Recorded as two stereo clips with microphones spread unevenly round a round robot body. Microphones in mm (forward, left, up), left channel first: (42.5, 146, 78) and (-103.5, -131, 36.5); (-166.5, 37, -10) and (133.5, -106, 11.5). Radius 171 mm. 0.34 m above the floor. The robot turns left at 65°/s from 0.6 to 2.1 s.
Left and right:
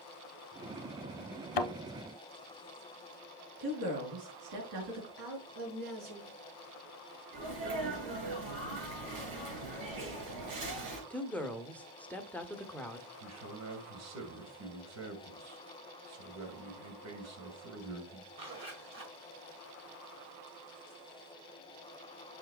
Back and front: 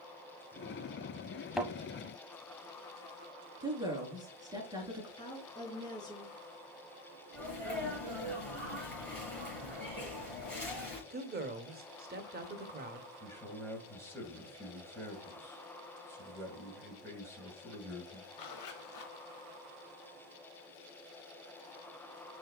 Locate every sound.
1.6 s a thud: 65° left, 0.7 m; by 1.7 s 55° left, 0.7 m
3.6 s a woman speaking: 105° right, 4.5 m
5.2 s a woman speaking: 130° right, 5 m
7.3 s a sneeze: 120° right, 5.5 m
11.1 s a woman speaking: 35° right, 0.9 m
13.2 s a man speaking: 125° right, 2.5 m
18.4 s a zipper: 175° left, 3 m